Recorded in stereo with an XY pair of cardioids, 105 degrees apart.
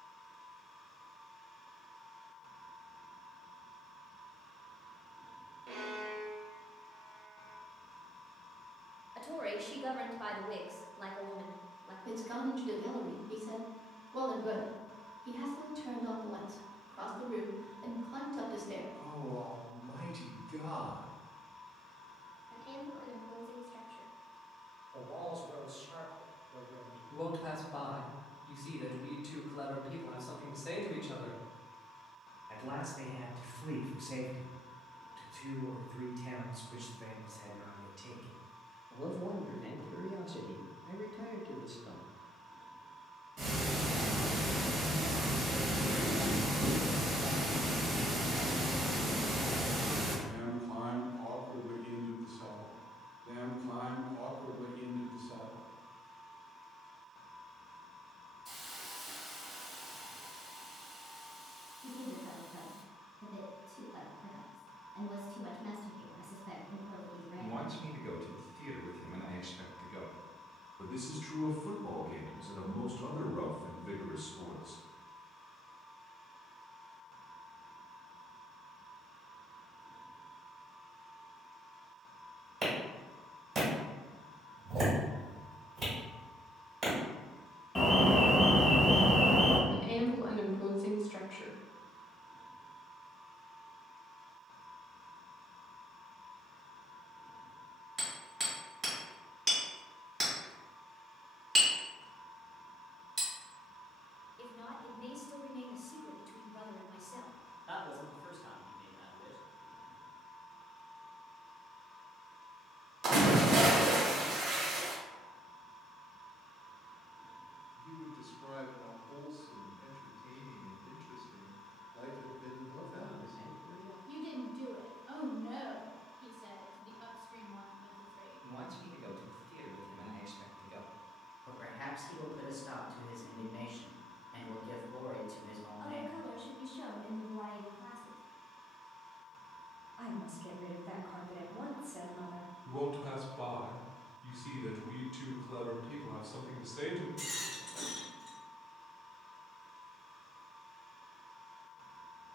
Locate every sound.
5.7 s a violin: 65° right, 0.7 m
9.2 s a woman speaking: 10° right, 0.7 m
12.1 s a woman speaking: 50° right, 1.1 m
18.9 s a man speaking: 25° right, 0.9 m
22.5 s a woman speaking: 15° right, 1.1 m
24.9 s a man speaking: 40° right, 1.2 m
27.1 s a man speaking: 25° left, 1.0 m
32.5 s a man speaking: 30° right, 1.1 m
38.9 s a man speaking: 15° right, 0.7 m
43.4 s ticking: 60° right, 1.0 m
50.2 s a man speaking: 55° right, 1.2 m
53.2 s a man speaking: 70° right, 0.8 m
58.5 s a hiss: 30° right, 0.8 m
61.8 s a woman speaking: 45° right, 1.5 m
67.4 s a man speaking: 40° right, 1.4 m
70.8 s a man speaking: 10° left, 0.8 m
82.6 s a clap: 40° right, 1.3 m
87.8 s an alarm: 15° left, 0.8 m
89.7 s a woman speaking: 50° left, 0.8 m
98.0 s hammering: 45° right, 1.5 m
104.4 s a woman speaking: 35° left, 0.7 m
107.7 s a man speaking: 25° right, 1.1 m
113.0 s a splash: 70° right, 0.6 m
117.7 s a man speaking: 5° left, 0.9 m
122.6 s a man speaking: 60° left, 0.8 m
124.1 s a woman speaking: 35° right, 1.1 m
128.4 s a man speaking: 60° right, 0.7 m
131.5 s a man speaking: 15° left, 1.1 m
135.8 s a woman speaking: 20° left, 1.4 m
140.0 s a woman speaking: 35° right, 1.4 m
142.7 s a man speaking: straight ahead, 1.2 m
147.2 s a rattle: 10° left, 1.1 m